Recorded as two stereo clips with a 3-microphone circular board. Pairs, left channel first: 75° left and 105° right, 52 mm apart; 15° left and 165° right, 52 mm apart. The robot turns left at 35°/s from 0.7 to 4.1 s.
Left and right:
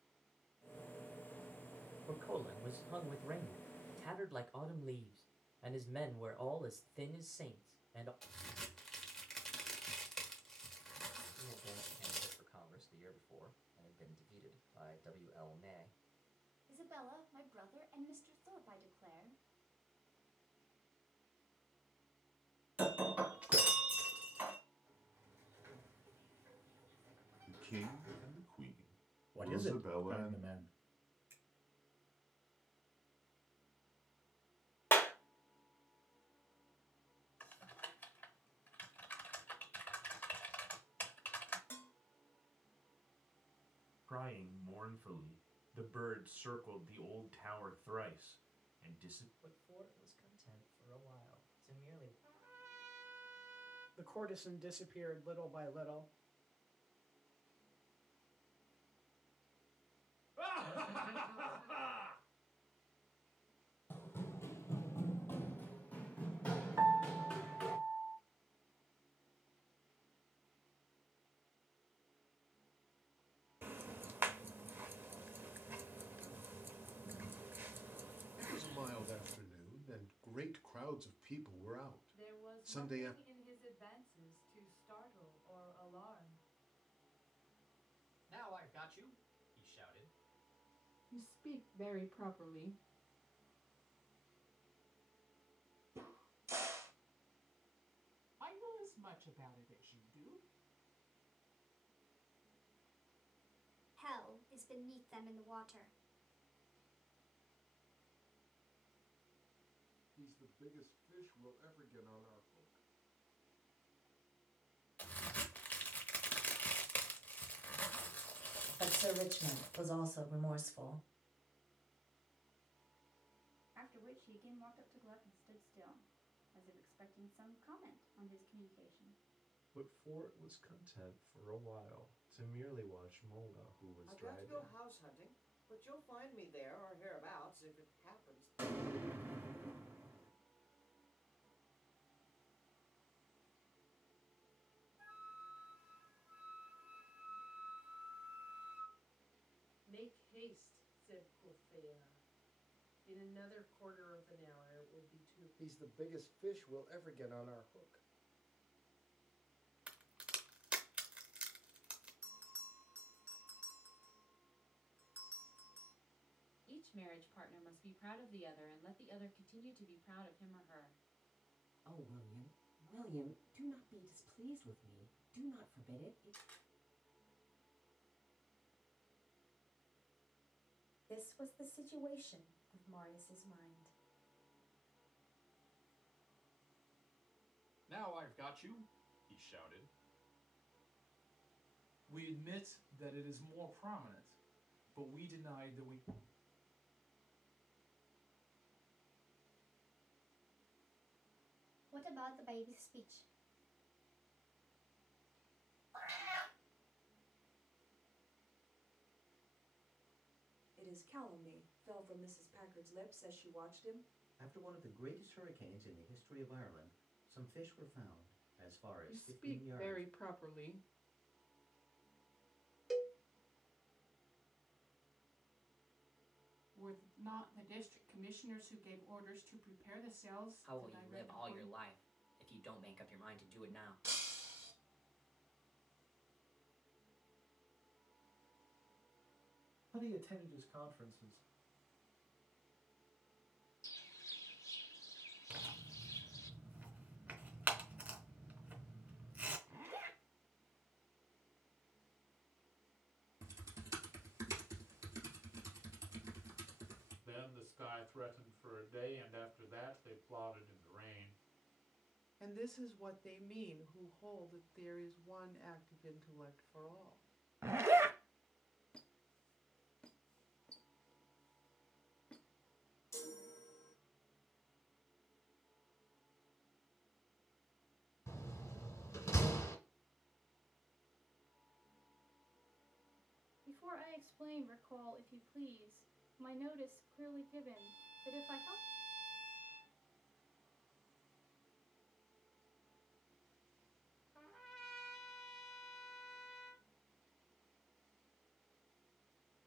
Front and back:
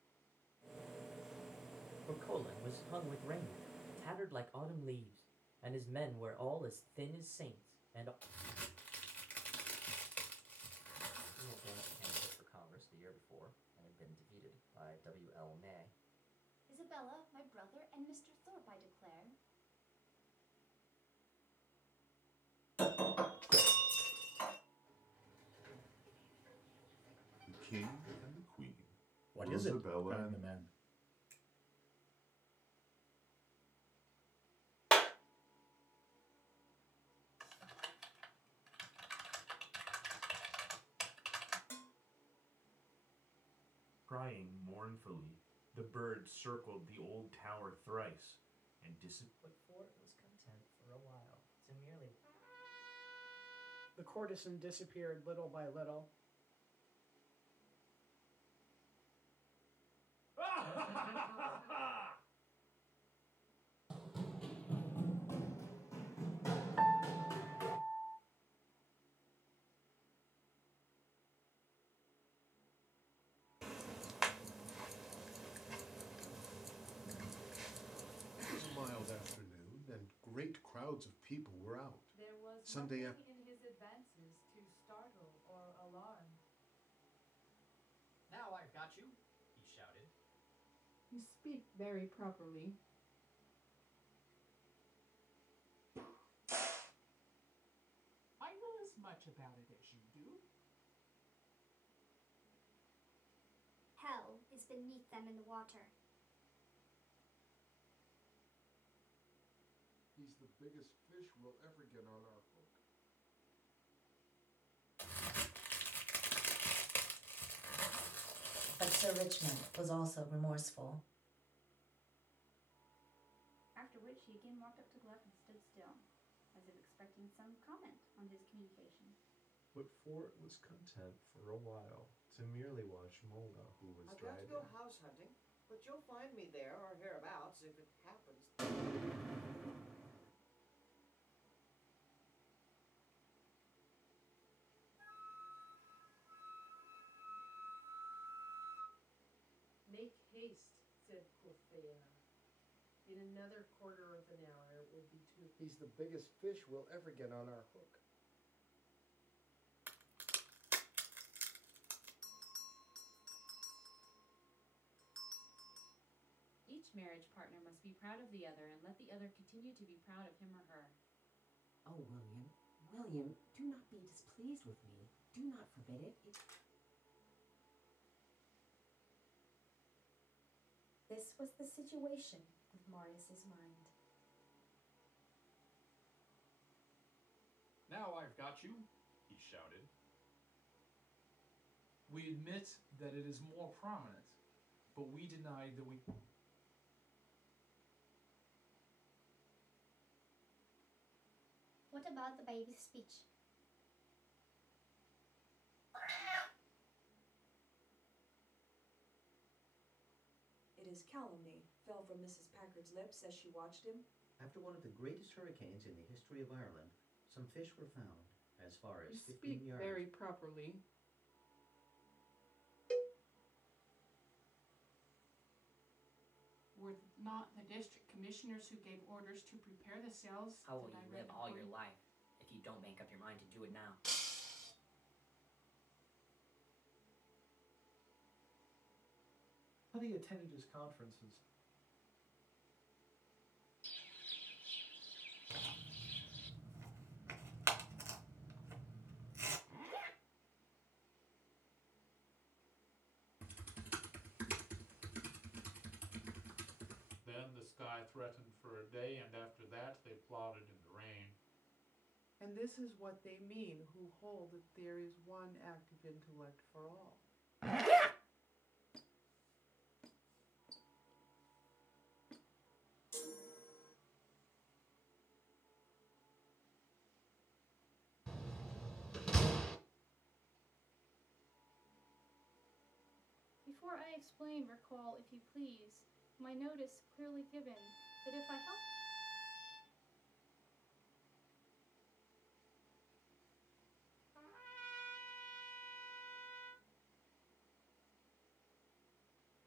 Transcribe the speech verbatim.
For Colan was hung with raiment, tattered like autumn leaves, and his men were all as thin as saints, and all... candidate for Congress the year before, and had been defeated by W L Ney. Isabella, my brother, and Mister Thorpe, I declare. The king and the queen. What is it? Isabella and the men. Crying mournfully, the bird circled the old tower thrice, and disappeared. But Fort was content for a while to merely... The courtesan disappeared little by little. Afternoon, and great crowds of people were out. There was Sunday nothing in his advances to startle or alarm. Now I've got you, he shouted. You speak very properly. I know as much about it as you do. Hell is beneath them in the water. He's the biggest fish we'll ever get on our hook. But Sir Richmond was also remorseful. After which he again walked up to Gluck and stood still, as if expecting some comment on his communication. But Fort was content for a while to merely watch Mona, who was I've driving. I've got to go house hunting, but you'll find me there or hereabouts if it happens. Make haste, said Cothea. In another quarter of an hour it will be too... He's the biggest fish we'll ever get on our hook. Each marriage partner must be proud of the other and let the other continue to be proud of him or her. Oh, William, William, do not be displeased with me. Do not forbid it. it... This was the situation of Marius's mind. Now I've got you, he shouted. We admit that it is more prominent, but we deny that we... What about the baby's speech? It is calumny, fell from Missus Packard's lips as she watched him. After one of the greatest hurricanes in the history of Ireland, some fish were found as far as you fifteen speak yards. Very properly. Were not the district commissioners who gave orders to prepare the cells? How will you live all your life if you don't make up your mind to do it now? Honey attended his conferences. Then the sky threatened for a day, and after that they plodded in the rain. And this is what they mean who hold that there is one active intellect for all. Before I explain, recall, if you please, my notice clearly given that if I help...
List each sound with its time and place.
2.1 s a man speaking: 105° right, 0.9 m; by 8.1 s straight behind, 0.9 m
8.2 s a crack: straight ahead, 1.1 m
11.4 s a man speaking: 165° right, 1.1 m
16.7 s a woman speaking: 95° right, 1.7 m
22.8 s breaking glass: 45° right, 1.8 m
24.9 s a sliding door: 100° right, 2 m
27.5 s a man speaking: 115° right, 0.8 m
29.4 s a man speaking: 75° right, 0.9 m
31.3 s a finger snap: 135° right, 1.9 m
34.9 s a clap: 80° left, 1.0 m
37.4 s typing on a keyboard: 110° left, 0.8 m
41.7 s dishes clattering: 40° left, 1.1 m
44.1 s a man speaking: 145° right, 1.4 m
49.4 s a man speaking: 30° right, 2.0 m
52.2 s a trumpet: 90° right, 2.0 m
54.0 s a man speaking: 160° right, 0.9 m
60.4 s laughter: 10° right, 1.8 m
63.9 s running footsteps: 120° left, 0.7 m; by 67.8 s straight ahead, 1.8 m
66.8 s a piano: 90° right, 0.6 m
73.6 s ticking: 85° right, 0.5 m
78.4 s a man speaking: 45° right, 0.9 m
82.1 s a woman speaking: 10° left, 2.5 m
88.3 s a man speaking: 35° right, 1.7 m
91.1 s a woman speaking: 5° right, 1.6 m
96.0 s a crack: 130° right, 1.4 m
98.4 s a woman speaking: 125° right, 2 m
104.0 s a woman speaking: 175° left, 1.1 m
110.2 s a man speaking: 75° right, 3 m
115.0 s a crack: 40° left, 0.9 m
118.8 s a woman speaking: 75° right, 2.5 m
123.8 s a woman speaking: 90° right, 2 m
129.7 s a man speaking: 45° right, 1.8 m
134.1 s a man speaking: 65° left, 1.0 m
138.6 s an explosion: 80° right, 1.2 m
145.0 s a flute: 160° right, 0.8 m
149.9 s a woman speaking: 5° right, 2.0 m
155.6 s a man speaking: 160° left, 1.0 m
159.9 s a crack: 155° right, 0.8 m
162.2 s a bell: 60° right, 1.4 m
166.7 s a woman speaking: 15° left, 1.9 m
171.8 s a woman speaking: 50° right, 1.8 m
176.3 s a camera shutter: 10° left, 1.9 m
181.1 s a woman speaking: 40° left, 1.8 m
187.9 s a man speaking: 25° right, 1.7 m
192.1 s a man speaking: 105° right, 2 m
196.1 s a thud: 5° right, 1.1 m
201.9 s a woman speaking: 85° right, 2.5 m
205.9 s a cat meowing: 80° right, 2.5 m
210.8 s a woman speaking: 75° right, 2.5 m
214.4 s a man speaking: 95° right, 2.5 m
219.1 s a woman speaking: 40° left, 1.0 m
222.9 s a cowbell: 20° right, 0.6 m
226.8 s a woman speaking: 70° right, 2.5 m
230.6 s a man speaking: straight ahead, 1.7 m
234.0 s breaking glass: 70° right, 2 m
239.9 s a man speaking: 90° right, 2.5 m
243.8 s a bird: 75° left, 0.6 m
245.5 s tearing paper: 150° right, 1.3 m
249.7 s a zipper: 125° right, 2 m
253.4 s typing on a keyboard: 105° right, 1.5 m
257.2 s a man speaking: 75° right, 2.5 m
262.4 s a woman speaking: straight ahead, 1.0 m
267.6 s a zipper: 75° right, 0.6 m
268.9 s a squeak: 55° left, 0.5 m
273.1 s a chime: 55° left, 1.0 m
278.3 s a door slam: 90° left, 1.4 m
283.7 s a woman speaking: 80° right, 1.1 m
287.8 s a violin: 85° right, 2.5 m
294.4 s a trumpet: straight ahead, 1.4 m